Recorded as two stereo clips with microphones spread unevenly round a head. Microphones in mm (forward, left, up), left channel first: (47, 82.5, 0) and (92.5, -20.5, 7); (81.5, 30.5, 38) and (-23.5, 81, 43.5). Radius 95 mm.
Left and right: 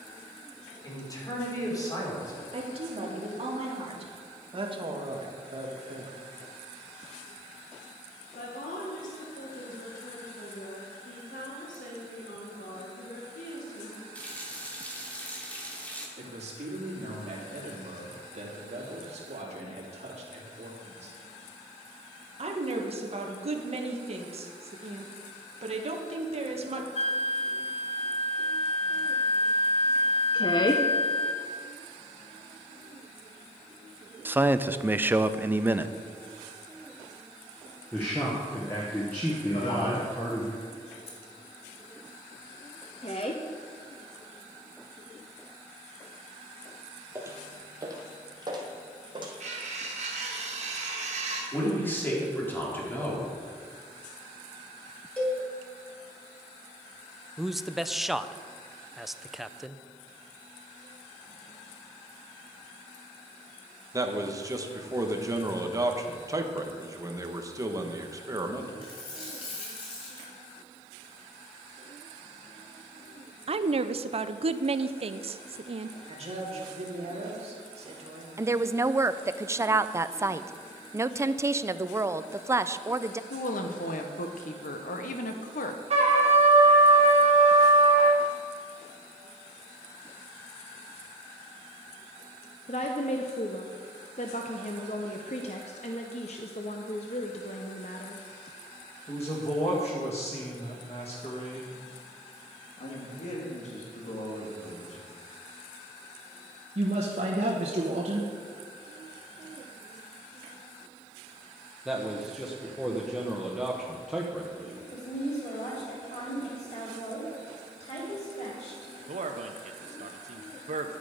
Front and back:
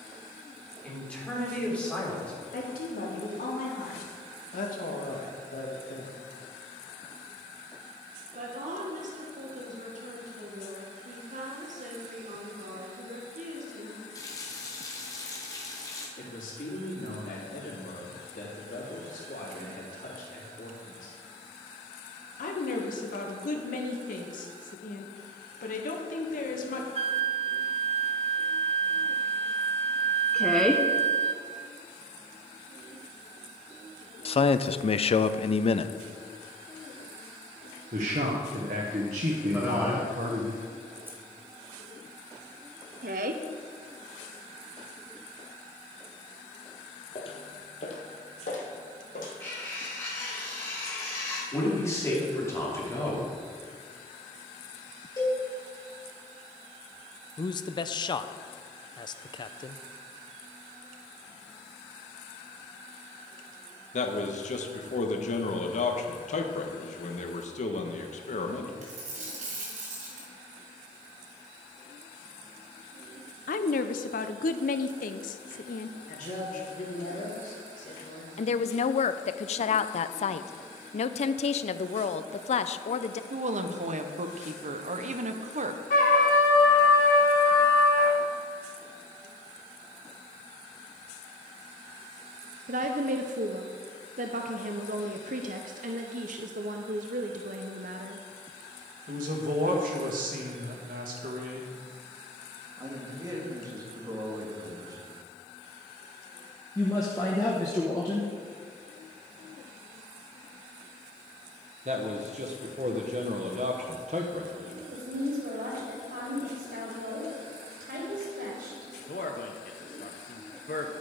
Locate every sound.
0.8 s a man speaking: 55° left, 4.5 m
2.5 s a woman speaking: 35° right, 2.5 m
4.5 s a man speaking: 25° right, 1.8 m
8.3 s a woman speaking: 145° left, 1.8 m
14.2 s a running tap: 35° left, 3 m
16.2 s a man speaking: 45° right, 3 m
22.4 s a woman speaking: 35° right, 1.8 m
26.9 s a flute: 140° left, 0.7 m
30.3 s a woman speaking: 60° left, 0.9 m
34.2 s a man speaking: 10° left, 0.6 m
37.9 s a man speaking: 165° right, 1.1 m
39.5 s a man speaking: 80° left, 5 m
41.1 s keys jangling: 85° left, 2.5 m
43.0 s a woman speaking: 175° left, 0.8 m
47.1 s footsteps: 20° right, 1.9 m; by 49.3 s 30° right, 3.5 m
49.4 s cutlery clinking: 105° right, 1.6 m
51.5 s a man speaking: 40° left, 5 m
55.2 s a cowbell: 30° left, 5 m
57.4 s a man speaking: 15° left, 0.5 m
63.9 s a man speaking: 5° right, 1.4 m
68.8 s a dropped coin: 165° left, 2.5 m
73.5 s a woman speaking: 40° right, 0.6 m
76.1 s a man speaking: 40° right, 3 m
78.4 s a woman speaking: 5° right, 0.5 m
83.3 s a woman speaking: 130° left, 1.0 m
85.9 s a trumpet: 45° right, 4 m
92.7 s a woman speaking: 160° left, 0.7 m
99.1 s a man speaking: 175° left, 1.9 m
102.8 s a man speaking: 95° left, 2.5 m
106.8 s a man speaking: 100° right, 1.1 m
111.8 s a man speaking: 155° right, 1.0 m
114.9 s a woman speaking: 175° left, 3.5 m
119.1 s a man speaking: 60° right, 0.7 m